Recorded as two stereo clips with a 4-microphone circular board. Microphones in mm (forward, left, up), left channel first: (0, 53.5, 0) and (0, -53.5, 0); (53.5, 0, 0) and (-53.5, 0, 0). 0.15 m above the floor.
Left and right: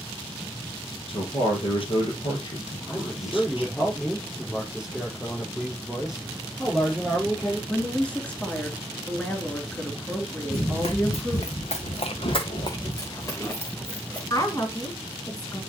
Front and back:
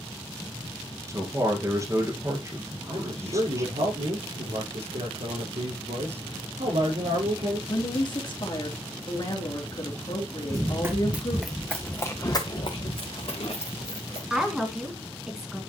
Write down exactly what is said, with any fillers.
So far, there is no departure from I'm sure you would help me, remarked the Scarecrow in a pleased voice. How large an army can... When the lease expired, the landlord could appropriate all the improvements. I'll help you, exclaimed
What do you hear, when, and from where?
1.1 s a man speaking: 120° left, 3 m
2.9 s a man speaking: straight behind, 6 m
7.7 s a woman speaking: 15° left, 2.5 m
10.5 s running footsteps: 120° left, 2.0 m; by 14.2 s 15° left, 3 m
14.3 s a woman speaking: 100° left, 1.8 m